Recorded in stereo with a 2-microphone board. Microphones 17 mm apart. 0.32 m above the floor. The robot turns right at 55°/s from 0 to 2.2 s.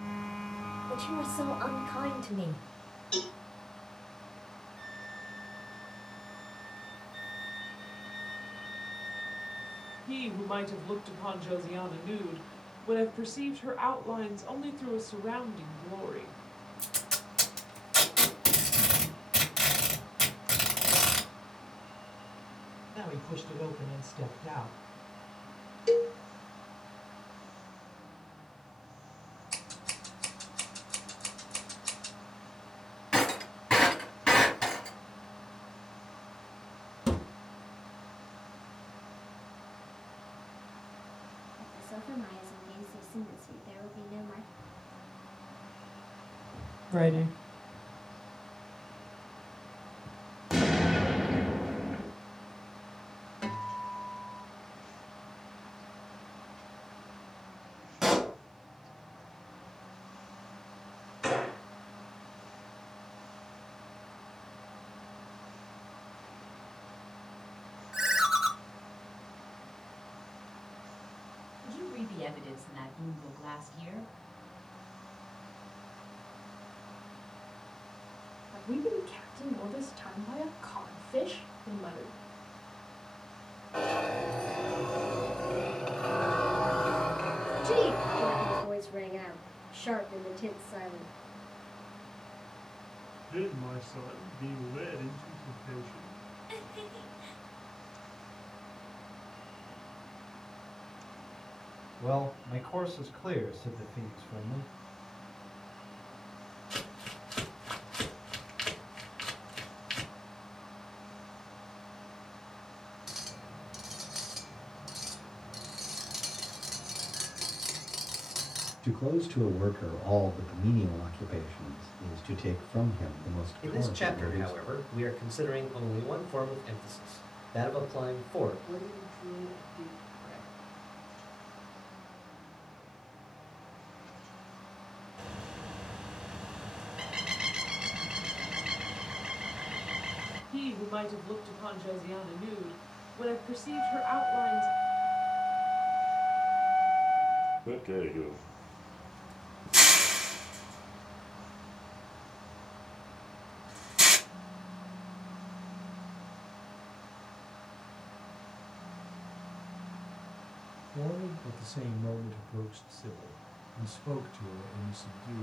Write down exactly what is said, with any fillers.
But you are so unkind to me. He who might have looked upon Josiana nude would have perceived her outlines only through a surrounding glory. Now he pushed it open and stepped out. There will be no more writing. The evidence in that blue book last year. Have we been captained all this time by a codfish? He muttered. Gee! His voice rang out, sharp in the tense silence. Did my son being led into temptation? Well, my course is clear, said the Phoenix friendly. To close to a worker all but the menial occupations is to take from him the most In this chapter, words. However, we are considering only one form of emphasis, that of applying for. He who might have looked upon Josiana nude would have perceived her outlines. Okay, go. Warren at the same moment approached Sybil and spoke to her in a subdued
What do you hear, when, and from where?
0.9 s a woman speaking: 15° right (ahead or behind), 0.8 m; by 2.6 s 20° right (ahead or behind), 0.8 m
3.1 s a cowbell: 55° left (ahead or behind), 1.3 m
4.8 s a flute: 5° left (ahead or behind), 1.1 m
10.1 s a woman speaking: 25° left (ahead or behind), 1.2 m
16.8 s tape being pulled: 25° left (ahead or behind), 1.8 m
22.9 s a man speaking: 40° left (ahead or behind), 2 m
25.9 s a cowbell: 20° left (ahead or behind), 0.9 m
29.5 s scissors: 10° left (ahead or behind), 1.6 m
33.1 s breaking glass: 55° left (ahead or behind), 2.0 m
37.1 s a thud: 15° left (ahead or behind), 1.2 m
41.6 s a woman speaking: 30° left (ahead or behind), 1.2 m
44.6 s writing: 40° right (ahead or behind), 0.5 m
50.5 s an explosion: 10° right (ahead or behind), 0.9 m
53.4 s a guitar: 30° left (ahead or behind), 1.4 m
58.0 s a pop: 5° right (ahead or behind), 1.2 m
61.2 s a gunshot: 15° left (ahead or behind), 1.5 m
67.9 s a ringtone: 30° right (ahead or behind), 0.6 m
71.6 s a woman speaking: 5° left (ahead or behind), 1.5 m
78.5 s a woman speaking: 15° left (ahead or behind), 1.1 m
83.7 s a zipper: 65° left (ahead or behind), 1.2 m
87.6 s a woman speaking: 25° left (ahead or behind), 0.9 m
93.3 s a man speaking: 45° left (ahead or behind), 1.8 m
96.5 s a giggle: 15° right (ahead or behind), 1.5 m
102.0 s a man speaking: 40° left (ahead or behind), 2 m
106.7 s crumpling: 25° left (ahead or behind), 1.2 m
113.1 s a clink: 5° right (ahead or behind), 0.7 m
118.8 s a man speaking: 40° left (ahead or behind), 1.2 m
123.6 s a man speaking: 25° left (ahead or behind), 1.0 m
128.7 s a woman speaking: 40° left (ahead or behind), 1.9 m
135.2 s a bird: 60° right (ahead or behind), 0.5 m
140.5 s a woman speaking: 10° right (ahead or behind), 1.6 m
143.7 s a flute: 35° left (ahead or behind), 0.7 m
147.7 s a rattle: 35° right (ahead or behind), 0.6 m
154.3 s a pop: 20° left (ahead or behind), 1.3 m
160.9 s a man speaking: 15° right (ahead or behind), 1.0 m